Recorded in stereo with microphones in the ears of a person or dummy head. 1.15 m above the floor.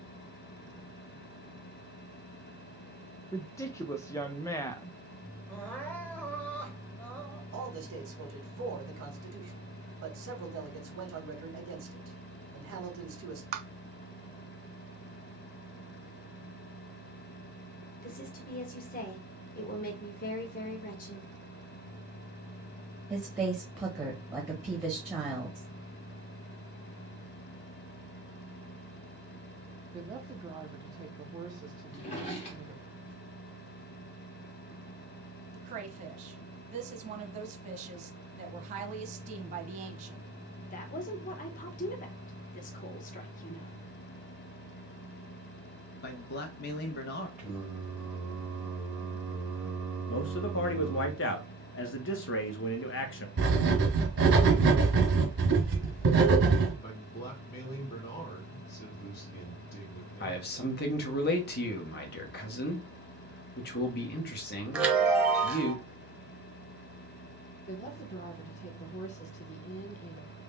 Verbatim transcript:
Ridiculous young man. All the states voted for the Constitution, but several delegates went on record against it. And Hamilton's two... This is to be as you say. It will make me very, very wretched. His face puckered like a peevish child's. They left the driver to take the horses to the United Kingdom. The crayfish. This is one of those fishes that were highly esteemed by the ancient. That wasn't what I popped in about, this coal strike, you know. By blackmailing Bernard. Most of the party was wiped out as the Disrays went into action. By blackmailing Bernard, said Lucy indignantly. I have something to relate to you, my dear cousin, which will be interesting to you. They left the driver to take the horses to the inn in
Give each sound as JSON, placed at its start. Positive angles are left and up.
{"t": 3.3, "sound": "a woman speaking", "side_deg": 10, "distance_m": 0.5}
{"t": 5.5, "sound": "crying", "side_deg": 10, "distance_m": 0.8}
{"t": 7.5, "sound": "a man speaking", "side_deg": -70, "distance_m": 1.6}
{"t": 13.5, "sound": "tapping", "side_deg": -45, "distance_m": 0.5}
{"t": 18.0, "sound": "a woman speaking", "side_deg": 45, "distance_m": 1.4}
{"t": 23.1, "sound": "a woman speaking", "side_deg": -10, "distance_m": 1.1}
{"t": 29.9, "sound": "a woman speaking", "side_deg": -20, "distance_m": 0.9}
{"t": 31.9, "sound": "a drawer", "side_deg": 35, "distance_m": 0.9}
{"t": 35.5, "sound": "a woman speaking", "side_deg": -35, "distance_m": 0.9}
{"t": 40.6, "sound": "a woman speaking", "side_deg": 45, "distance_m": 0.9}
{"t": 46.0, "sound": "a man speaking", "side_deg": 55, "distance_m": 0.9}
{"t": 47.4, "sound": "singing", "side_deg": -10, "distance_m": 1.2}
{"t": 50.1, "sound": "a man speaking", "side_deg": 60, "distance_m": 0.8}
{"t": 53.4, "sound": "writing", "side_deg": -55, "distance_m": 1.9}
{"t": 56.8, "sound": "a man speaking", "side_deg": 30, "distance_m": 1.6}
{"t": 60.2, "sound": "a man speaking", "side_deg": 50, "distance_m": 0.9}
{"t": 64.7, "sound": "a chime", "side_deg": -5, "distance_m": 0.8}
{"t": 67.7, "sound": "a woman speaking", "side_deg": 40, "distance_m": 1.0}